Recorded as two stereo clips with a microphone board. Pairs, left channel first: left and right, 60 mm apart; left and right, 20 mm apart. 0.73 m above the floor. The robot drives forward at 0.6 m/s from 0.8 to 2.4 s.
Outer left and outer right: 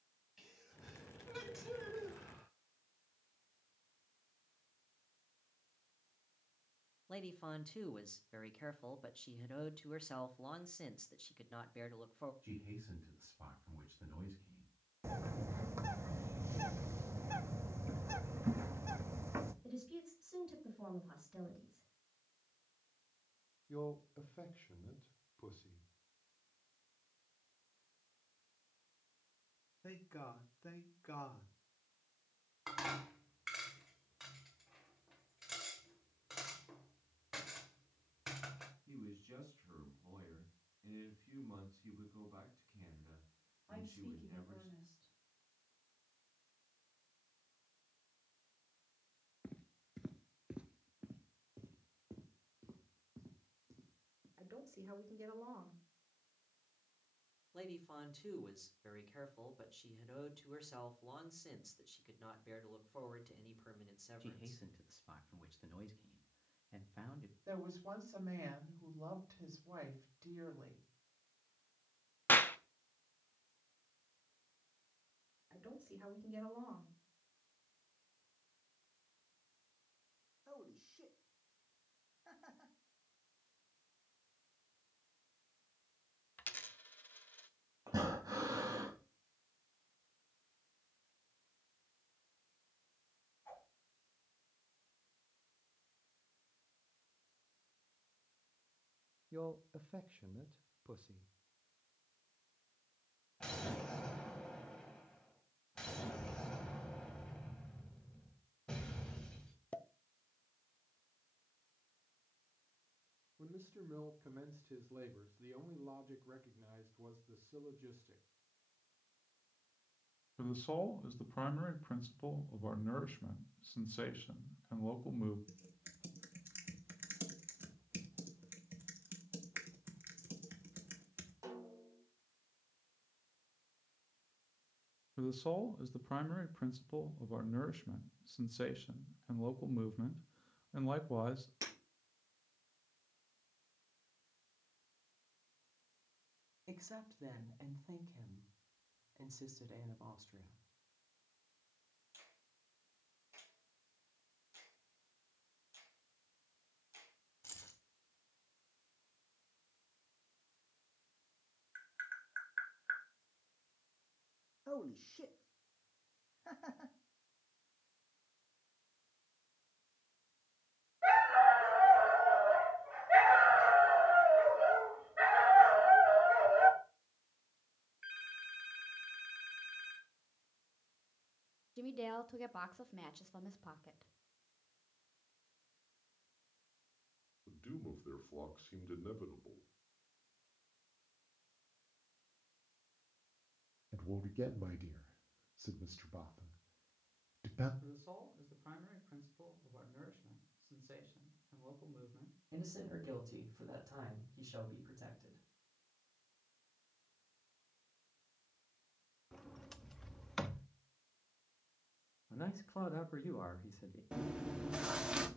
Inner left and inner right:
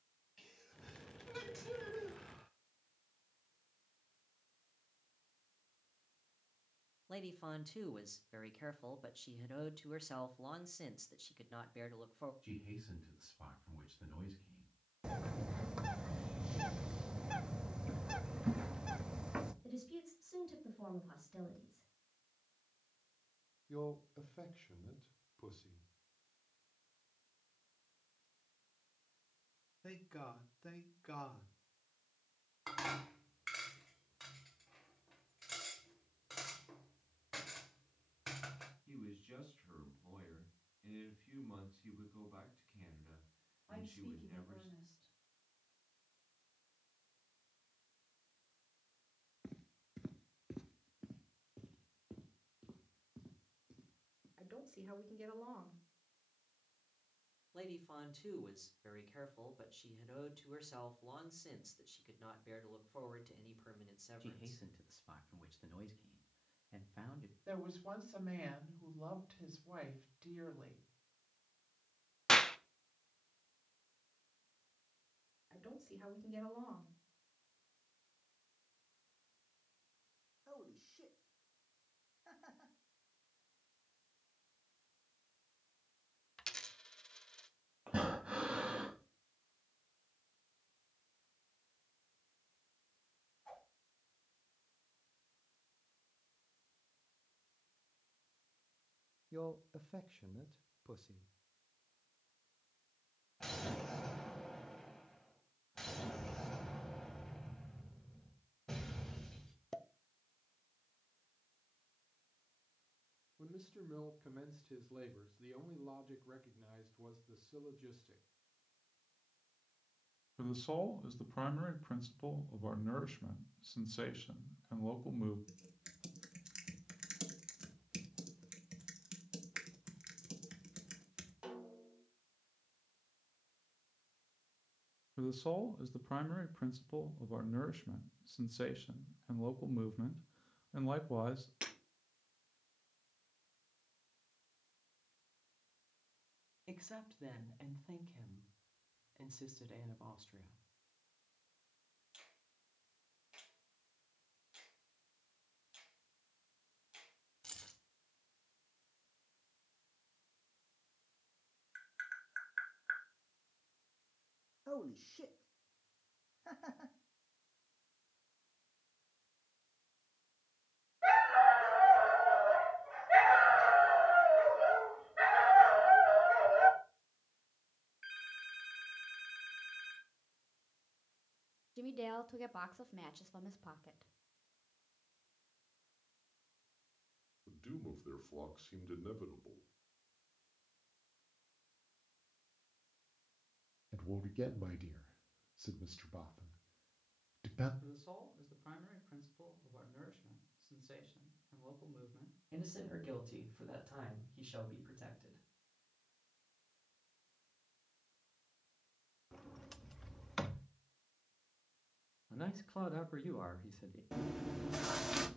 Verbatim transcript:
Lady Fawn, too, was very careful, but she had owed to herself long since that she could not bear to look for. The disputes soon took the form of hostilities. Lady Fawn, too, was very careful, but she had owed to herself long since that she could not bear to look forward to any permanent She severance. hastened to the spot from which the noise came, and found it. There was once a man who loved his wife dearly. I don't see how we can get along. Holy shit. Your affectionate pussy. When Mister Mill commenced his labors, the only logic recognized was the syllogistic. For the soul is the primary principle of our nourishment, sensation, and local movement. For the soul is the primary principle of our nourishment, sensation, and local movement, and likewise Accept then and thank him, insisted Anne of Austria. Holy shit. Jimmie Dale took a box of matches from his pocket. The doom of their flock seemed inevitable. "It won't again, my dear," said Mister Boffin. Depend- For the soul is the primary principle of our nourishment, sensation, and local movement. Innocent or guilty, for that time he shall be protected. A nice clod-hopper you are, he said.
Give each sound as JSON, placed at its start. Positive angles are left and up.
{"t": 0.4, "sound": "a sneeze", "side_deg": -5, "distance_m": 6.0}
{"t": 7.1, "sound": "a man speaking", "side_deg": 15, "distance_m": 1.0}
{"t": 12.4, "sound": "a man speaking", "side_deg": -40, "distance_m": 4.0}
{"t": 15.0, "sound": "a bird", "side_deg": -45, "distance_m": 0.6}
{"t": 19.6, "sound": "a woman speaking", "side_deg": -15, "distance_m": 7.0}
{"t": 23.7, "sound": "a man speaking", "side_deg": 25, "distance_m": 1.6}
{"t": 29.8, "sound": "a man speaking", "side_deg": 40, "distance_m": 1.7}
{"t": 32.7, "sound": "dishes clattering", "side_deg": -5, "distance_m": 2.0}
{"t": 38.9, "sound": "a man speaking", "side_deg": -80, "distance_m": 6.5}
{"t": 43.7, "sound": "a woman speaking", "side_deg": -10, "distance_m": 3.5}
{"t": 49.4, "sound": "footsteps", "side_deg": 25, "distance_m": 0.7}
{"t": 54.4, "sound": "a woman speaking", "side_deg": -55, "distance_m": 2.0}
{"t": 57.5, "sound": "a man speaking", "side_deg": 0, "distance_m": 2.0}
{"t": 64.2, "sound": "a man speaking", "side_deg": -5, "distance_m": 1.0}
{"t": 67.5, "sound": "a woman speaking", "side_deg": -70, "distance_m": 3.5}
{"t": 72.3, "sound": "a clap", "side_deg": 35, "distance_m": 0.6}
{"t": 75.5, "sound": "a woman speaking", "side_deg": -25, "distance_m": 6.0}
{"t": 80.5, "sound": "a man speaking", "side_deg": -10, "distance_m": 2.0}
{"t": 86.4, "sound": "a dropped coin", "side_deg": 30, "distance_m": 0.6}
{"t": 87.9, "sound": "breathing", "side_deg": -85, "distance_m": 3.0}
{"t": 93.5, "sound": "a whoosh", "side_deg": 35, "distance_m": 3.5}
{"t": 99.3, "sound": "a man speaking", "side_deg": -20, "distance_m": 0.5}
{"t": 103.4, "sound": "an explosion", "side_deg": 15, "distance_m": 2.5}
{"t": 109.7, "sound": "a pop", "side_deg": 25, "distance_m": 0.5}
{"t": 113.4, "sound": "a man speaking", "side_deg": -40, "distance_m": 1.1}
{"t": 120.4, "sound": "a man speaking", "side_deg": 25, "distance_m": 1.2}
{"t": 125.5, "sound": "typing on a keyboard", "side_deg": -40, "distance_m": 1.2}
{"t": 131.4, "sound": "a snare drum", "side_deg": -70, "distance_m": 2.5}
{"t": 135.2, "sound": "a man speaking", "side_deg": 0, "distance_m": 0.6}
{"t": 141.6, "sound": "breaking glass", "side_deg": -75, "distance_m": 5.0}
{"t": 146.7, "sound": "a woman speaking", "side_deg": -65, "distance_m": 1.4}
{"t": 152.1, "sound": "a finger snap", "side_deg": -50, "distance_m": 3.0}
{"t": 157.4, "sound": "keys jangling", "side_deg": 50, "distance_m": 1.6}
{"t": 161.8, "sound": "tapping", "side_deg": -30, "distance_m": 2.5}
{"t": 164.7, "sound": "a man speaking", "side_deg": 10, "distance_m": 0.8}
{"t": 171.0, "sound": "a dog barking", "side_deg": -30, "distance_m": 4.5}
{"t": 178.0, "sound": "a phone ringing", "side_deg": -15, "distance_m": 3.5}
{"t": 181.8, "sound": "a woman speaking", "side_deg": 5, "distance_m": 0.9}
{"t": 187.5, "sound": "a man speaking", "side_deg": 30, "distance_m": 1.6}
{"t": 193.9, "sound": "a man speaking", "side_deg": -45, "distance_m": 0.8}
{"t": 197.8, "sound": "a man speaking", "side_deg": -40, "distance_m": 1.9}
{"t": 202.5, "sound": "a man speaking", "side_deg": -80, "distance_m": 4.0}
{"t": 209.3, "sound": "a sliding door", "side_deg": 5, "distance_m": 0.6}
{"t": 212.3, "sound": "a man speaking", "side_deg": 45, "distance_m": 1.3}
{"t": 214.1, "sound": "chewing", "side_deg": -15, "distance_m": 1.2}